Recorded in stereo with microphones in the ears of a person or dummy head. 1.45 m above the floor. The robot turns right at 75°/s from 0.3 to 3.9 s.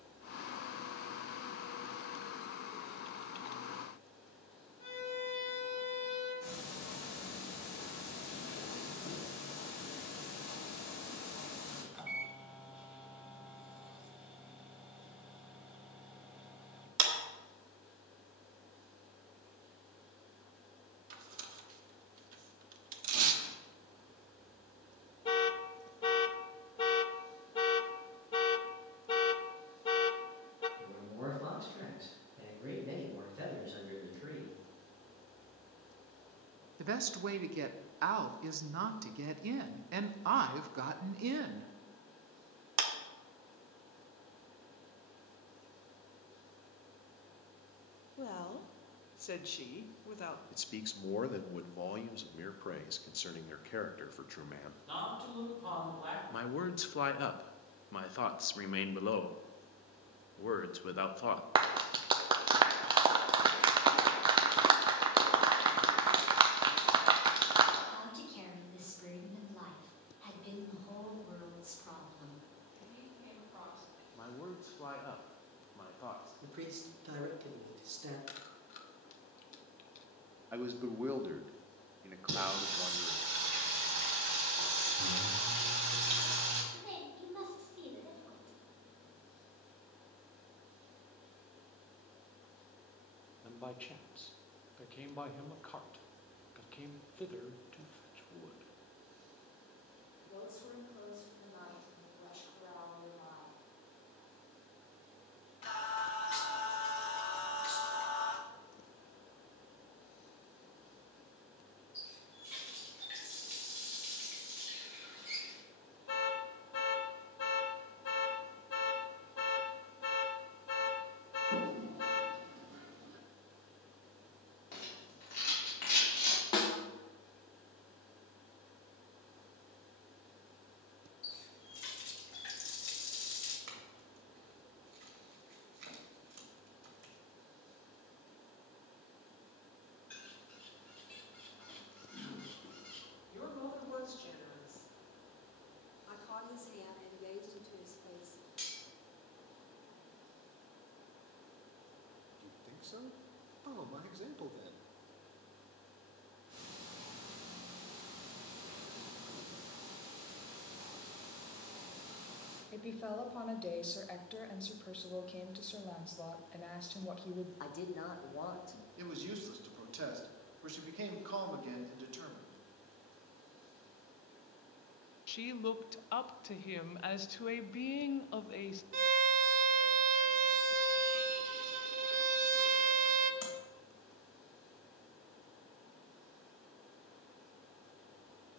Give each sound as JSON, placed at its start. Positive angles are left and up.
{"t": 4.8, "sound": "a violin", "side_deg": 30, "distance_m": 4.0}
{"t": 6.4, "sound": "ticking", "side_deg": 60, "distance_m": 2.0}
{"t": 11.9, "sound": "a microwave", "side_deg": -5, "distance_m": 1.2}
{"t": 17.0, "sound": "a clap", "side_deg": -75, "distance_m": 1.8}
{"t": 21.1, "sound": "tearing paper", "side_deg": -45, "distance_m": 1.1}
{"t": 25.2, "sound": "an alarm", "side_deg": 30, "distance_m": 0.7}
{"t": 30.8, "sound": "a man speaking", "side_deg": -20, "distance_m": 5.0}
{"t": 36.8, "sound": "a woman speaking", "side_deg": -55, "distance_m": 0.6}
{"t": 42.8, "sound": "a clap", "side_deg": -45, "distance_m": 0.7}
{"t": 48.2, "sound": "a woman speaking", "side_deg": 45, "distance_m": 0.7}
{"t": 50.5, "sound": "a man speaking", "side_deg": 45, "distance_m": 0.5}
{"t": 54.9, "sound": "a man speaking", "side_deg": 0, "distance_m": 5.0}
{"t": 56.3, "sound": "a man speaking", "side_deg": 65, "distance_m": 0.5}
{"t": 61.5, "sound": "a clap", "side_deg": -25, "distance_m": 0.5}
{"t": 67.9, "sound": "a woman speaking", "side_deg": 5, "distance_m": 3.0}
{"t": 72.7, "sound": "a woman speaking", "side_deg": -15, "distance_m": 3.0}
{"t": 74.1, "sound": "a man speaking", "side_deg": 15, "distance_m": 0.7}
{"t": 76.4, "sound": "a man speaking", "side_deg": -60, "distance_m": 1.3}
{"t": 78.3, "sound": "chewing", "side_deg": 45, "distance_m": 1.1}
{"t": 80.5, "sound": "a man speaking", "side_deg": -10, "distance_m": 0.8}
{"t": 82.3, "sound": "singing", "side_deg": -45, "distance_m": 1.8}
{"t": 86.7, "sound": "a woman speaking", "side_deg": -5, "distance_m": 3.0}
{"t": 93.4, "sound": "a man speaking", "side_deg": 5, "distance_m": 0.8}
{"t": 100.2, "sound": "a woman speaking", "side_deg": 40, "distance_m": 4.0}
{"t": 105.6, "sound": "singing", "side_deg": 35, "distance_m": 1.9}
{"t": 111.9, "sound": "a running tap", "side_deg": -10, "distance_m": 3.5}
{"t": 116.1, "sound": "an alarm", "side_deg": 70, "distance_m": 1.9}
{"t": 121.5, "sound": "a toilet flushing", "side_deg": -70, "distance_m": 1.4}
{"t": 124.7, "sound": "a rattle", "side_deg": 40, "distance_m": 3.5}
{"t": 126.5, "sound": "a snare drum", "side_deg": 25, "distance_m": 1.6}
{"t": 131.2, "sound": "a running tap", "side_deg": 65, "distance_m": 1.9}
{"t": 133.7, "sound": "a clink", "side_deg": -60, "distance_m": 2.0}
{"t": 140.1, "sound": "a bird", "side_deg": 5, "distance_m": 1.4}
{"t": 143.3, "sound": "a woman speaking", "side_deg": 45, "distance_m": 3.5}
{"t": 146.1, "sound": "a woman speaking", "side_deg": 45, "distance_m": 1.6}
{"t": 148.6, "sound": "cutlery clinking", "side_deg": 0, "distance_m": 3.5}
{"t": 152.4, "sound": "a man speaking", "side_deg": -35, "distance_m": 0.6}
{"t": 156.5, "sound": "ticking", "side_deg": -25, "distance_m": 3.0}
{"t": 162.7, "sound": "a woman speaking", "side_deg": 10, "distance_m": 1.1}
{"t": 167.6, "sound": "a man speaking", "side_deg": 50, "distance_m": 1.2}
{"t": 169.0, "sound": "a man speaking", "side_deg": -70, "distance_m": 1.4}
{"t": 175.3, "sound": "a woman speaking", "side_deg": 60, "distance_m": 0.6}
{"t": 178.9, "sound": "a violin", "side_deg": -45, "distance_m": 0.7}
{"t": 183.4, "sound": "tapping", "side_deg": 80, "distance_m": 2.5}